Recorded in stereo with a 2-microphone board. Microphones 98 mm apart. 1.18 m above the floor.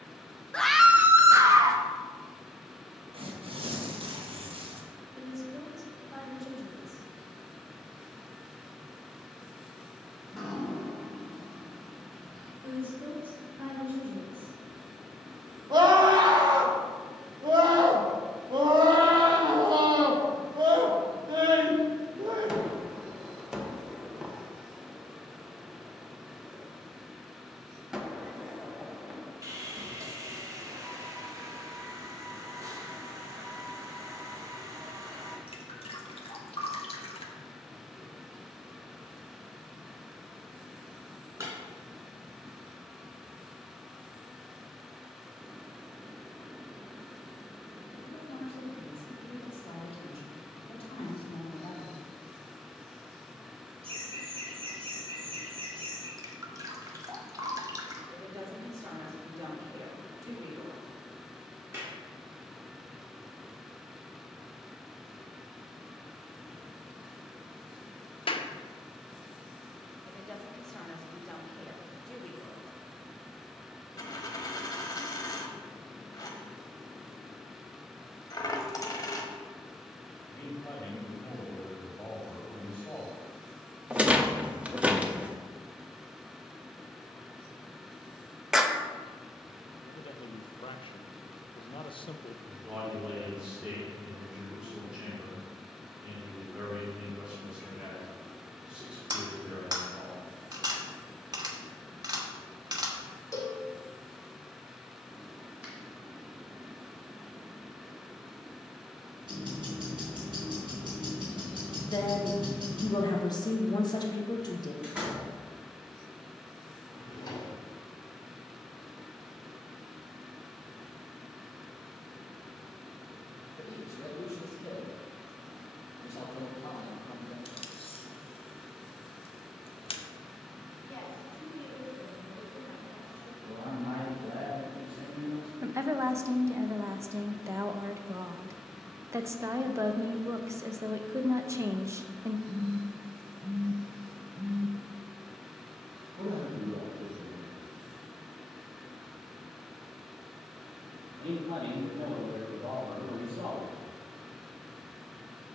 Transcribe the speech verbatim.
It was built by the Jesuits. It was built by the Jesuits. Simple. Body lay in state in the Jerusalem chamber, and he was buried in Westminster Abbey, six feet of burial tall. Then you will have received one such paper today. Revolution today. Miss Alfredo Palmer comes in. Yes, two years ago, the dinner passed. Well, I'm mighty glad that you sent me those. From everlasting to everlasting, thou art God, that sky above me looks as though it could not change. And what have you got to do? Need money to know where the revolver when you saw it.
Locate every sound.
0.5 s a scream: 10° left (ahead or behind), 0.6 m; by 1.8 s 35° right (ahead or behind), 1.4 m
3.1 s tearing paper: 70° right (ahead or behind), 1.0 m
5.2 s a woman speaking: centre (ahead or behind), 1.6 m
10.2 s dripping: centre (ahead or behind), 1.8 m
12.6 s a woman speaking: 20° right (ahead or behind), 4 m
15.7 s a scream: 45° right (ahead or behind), 1.8 m
22.5 s a gunshot: 5° right (ahead or behind), 1.0 m
29.4 s sawing: 30° right (ahead or behind), 1.3 m
35.5 s dripping: 85° left, 1.2 m
41.4 s breaking glass: 30° right (ahead or behind), 1.9 m
47.9 s a woman speaking: 85° left, 2.5 m
53.8 s laughter: 80° right, 3.5 m
56.2 s dripping: 40° right (ahead or behind), 1.2 m
58.1 s a woman speaking: 35° right (ahead or behind), 2.5 m
61.7 s a clap: 25° right (ahead or behind), 3.5 m
68.3 s a clap: 65° left (ahead or behind), 0.7 m
70.1 s a woman speaking: 5° left (ahead or behind), 1.4 m
74.0 s a dropped coin: 40° left (ahead or behind), 1.2 m
80.3 s a man speaking: 25° left (ahead or behind), 3 m
83.9 s a rattle: 15° right (ahead or behind), 0.7 m
88.5 s a clap: 5° right (ahead or behind), 0.6 m
89.9 s a man speaking: 60° left (ahead or behind), 0.6 m
92.5 s a man speaking: 10° right (ahead or behind), 2.5 m
99.1 s cutlery clinking: 45° right (ahead or behind), 1.3 m
103.3 s a cowbell: 35° left (ahead or behind), 1.5 m
105.6 s a finger snap: 15° right (ahead or behind), 3 m
109.2 s ticking: 55° right (ahead or behind), 4 m
111.9 s a woman speaking: 45° left (ahead or behind), 1.4 m
114.8 s a door slam: 10° right (ahead or behind), 2 m
116.9 s a drawer: 50° left (ahead or behind), 2.0 m
123.6 s a man speaking: 35° left (ahead or behind), 1.3 m
127.5 s tape being pulled: 75° left (ahead or behind), 0.7 m
130.9 s a woman speaking: 20° left (ahead or behind), 3 m
133.4 s a man speaking: 70° right (ahead or behind), 4 m
135.6 s a woman speaking: 30° right (ahead or behind), 0.7 m
142.5 s a phone buzzing: 25° right (ahead or behind), 0.7 m
146.2 s a man speaking: 65° right (ahead or behind), 1.3 m
151.2 s a man speaking: 70° right (ahead or behind), 2.5 m